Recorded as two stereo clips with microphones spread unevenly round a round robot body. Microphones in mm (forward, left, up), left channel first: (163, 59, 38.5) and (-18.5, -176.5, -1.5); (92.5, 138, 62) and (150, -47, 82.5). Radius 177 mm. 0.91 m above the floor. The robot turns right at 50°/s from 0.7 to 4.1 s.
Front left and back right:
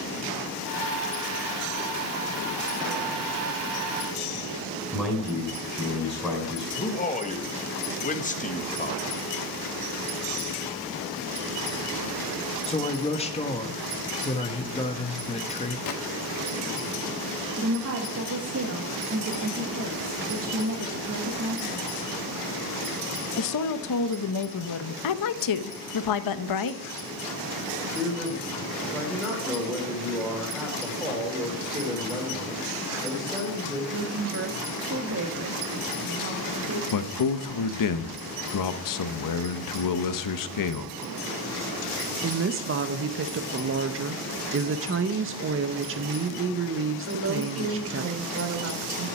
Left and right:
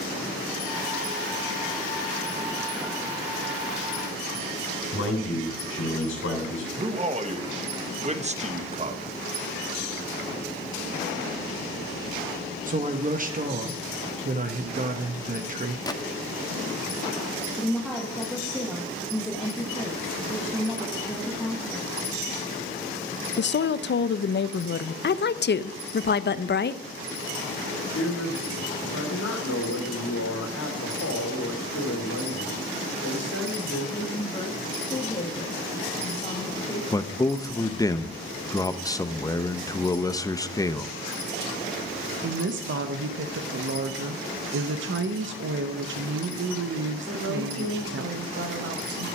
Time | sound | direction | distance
4.9 | a man speaking | 145° left | 3.5 m
6.8 | a man speaking | 15° right | 1.6 m
12.7 | a man speaking | 20° right | 1.3 m
15.9 | a gunshot | 35° left | 1.8 m
17.6 | a woman speaking | 165° right | 1.2 m
23.4 | a woman speaking | 90° left | 0.6 m
25.0 | a woman speaking | 80° left | 0.7 m
27.9 | a man speaking | 145° left | 2.5 m
33.9 | a woman speaking | straight behind | 1.0 m
36.9 | a man speaking | 35° left | 1.0 m
42.2 | a woman speaking | 90° right | 0.8 m
47.1 | a woman speaking | 85° right | 2.5 m